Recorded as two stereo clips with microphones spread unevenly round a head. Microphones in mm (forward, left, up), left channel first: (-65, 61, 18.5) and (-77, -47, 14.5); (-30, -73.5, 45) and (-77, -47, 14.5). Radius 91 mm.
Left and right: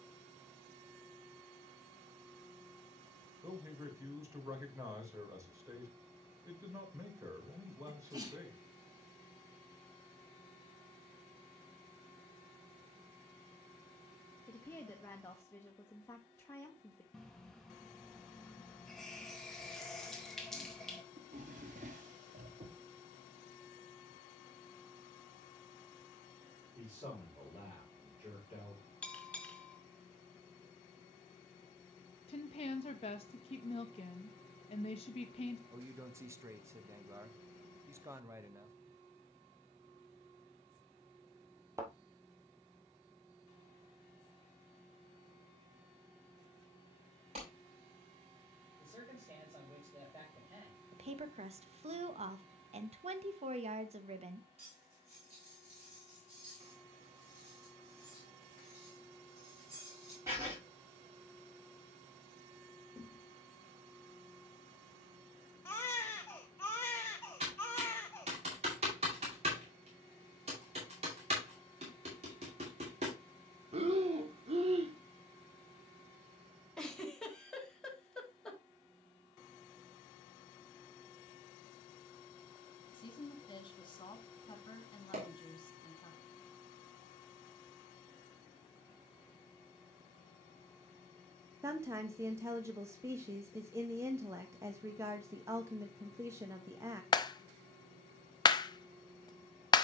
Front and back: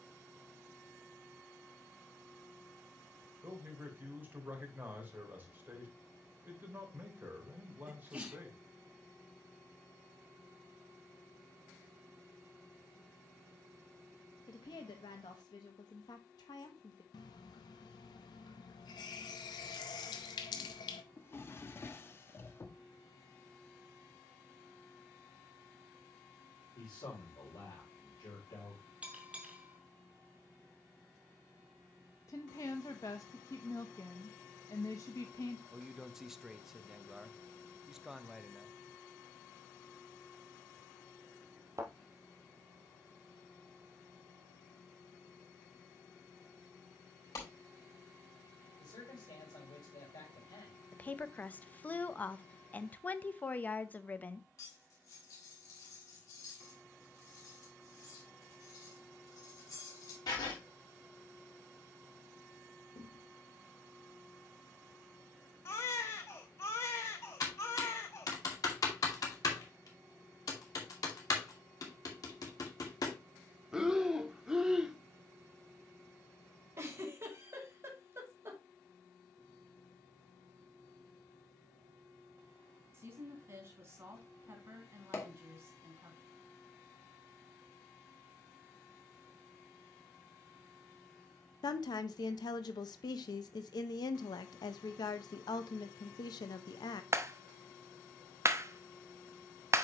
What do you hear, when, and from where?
3.4 s a man speaking: 160° right, 3.5 m
7.9 s a sneeze: 150° right, 3.5 m
14.5 s a woman speaking: 10° left, 1.1 m
17.1 s a running tap: 5° right, 0.6 m
21.2 s a drawer: 65° right, 0.8 m
26.8 s a man speaking: 15° right, 3 m
29.0 s a bell: 20° left, 0.5 m
32.3 s a woman speaking: 35° left, 0.6 m
35.7 s a man speaking: 155° right, 1.0 m
41.8 s a thud: 160° right, 1.4 m
47.4 s a clap: 40° right, 4 m
48.8 s a man speaking: 20° right, 3.5 m
50.9 s a woman speaking: 105° right, 0.8 m
54.6 s cutlery clinking: 40° right, 3 m
60.3 s writing: 25° right, 3 m
63.0 s a thud: 15° right, 1.8 m
65.7 s a baby crying: 10° left, 0.5 m
67.4 s typing on a keyboard: 50° right, 2 m
73.7 s breathing: 120° right, 0.9 m
76.8 s a giggle: 170° left, 2.5 m
82.9 s a woman speaking: 130° left, 2 m
85.1 s a pop: 80° right, 2 m
91.6 s a woman speaking: 30° right, 0.8 m
97.1 s a clap: 135° left, 0.6 m